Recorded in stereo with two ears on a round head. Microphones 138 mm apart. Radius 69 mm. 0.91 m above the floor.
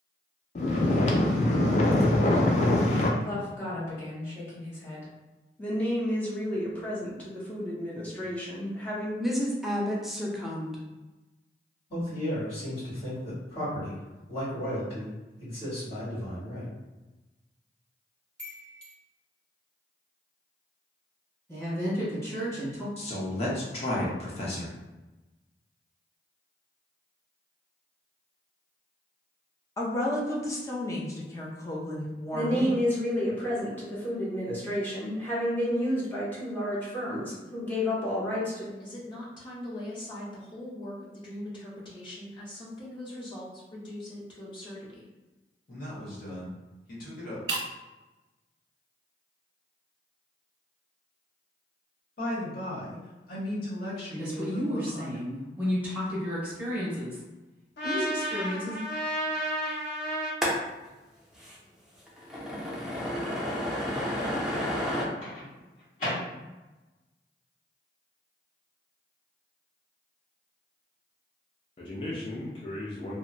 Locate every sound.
0.6 s snoring: 45° left (ahead or behind), 0.5 m
3.2 s a woman speaking: 15° left (ahead or behind), 1.7 m
5.6 s a woman speaking: 10° left (ahead or behind), 0.6 m
9.2 s a woman speaking: centre (ahead or behind), 0.5 m
11.9 s a man speaking: 45° left (ahead or behind), 2.0 m
18.4 s a chime: 5° left (ahead or behind), 0.8 m
21.5 s a woman speaking: 15° left (ahead or behind), 1.3 m
23.0 s a man speaking: 40° left (ahead or behind), 0.9 m
29.8 s a woman speaking: 20° left (ahead or behind), 0.6 m
32.3 s a woman speaking: 10° left (ahead or behind), 0.9 m
38.8 s a woman speaking: 30° left (ahead or behind), 0.8 m
45.7 s a man speaking: 60° left (ahead or behind), 1.4 m
47.5 s breaking glass: 90° right, 0.6 m
52.2 s a woman speaking: 65° left (ahead or behind), 1.5 m
54.2 s a woman speaking: 10° right (ahead or behind), 0.9 m
57.8 s a trumpet: 75° left (ahead or behind), 0.8 m
60.4 s boiling: 5° right (ahead or behind), 0.6 m
65.2 s a microwave: 55° left (ahead or behind), 1.5 m
71.8 s a man speaking: 35° left (ahead or behind), 0.5 m